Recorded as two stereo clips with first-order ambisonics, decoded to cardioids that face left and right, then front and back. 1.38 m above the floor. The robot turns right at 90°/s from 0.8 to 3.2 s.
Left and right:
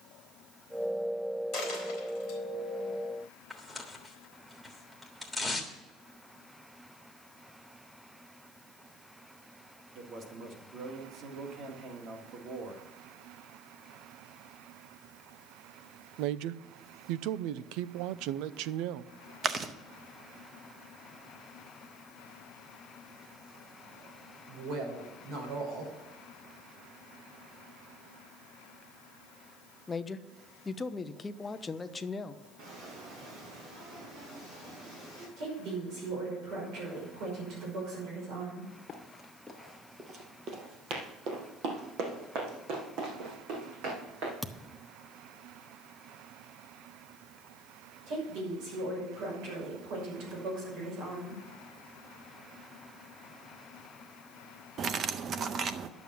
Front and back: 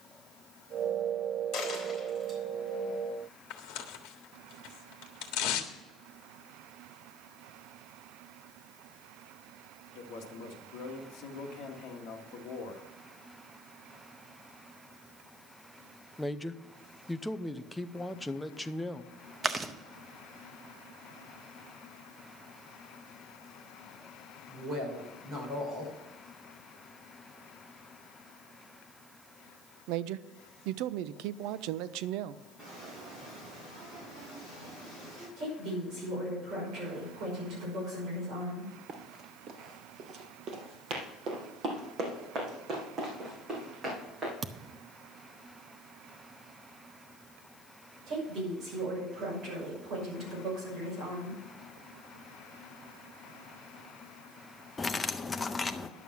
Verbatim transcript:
It was the most brilliant single campaign of the war. Major, you told me to keep watch and let you know. Well, not all. Major, you told me to keep watch and let you know. Take these, he ordered peremptorily, pointing to the books under his arm. Take these, he ordered peremptorily, pointing to the books under his arm.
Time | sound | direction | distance
1.5 | a dropped coin | 45° left | 3.5 m
3.5 | tearing paper | straight ahead | 1.4 m
9.9 | a man speaking | 40° right | 2 m
16.2 | a man speaking | 85° right | 0.5 m
19.4 | chewing | 125° right | 0.6 m
24.5 | a woman speaking | 110° right | 6 m
29.9 | a man speaking | 165° left | 0.6 m
32.6 | footsteps | 110° right | 7.5 m
35.4 | a woman speaking | 125° right | 6 m
38.9 | running footsteps | 150° left | 1.7 m
44.4 | a thud | straight behind | 0.7 m
48.1 | a woman speaking | 125° right | 5.5 m
54.8 | cutlery clinking | 65° right | 0.6 m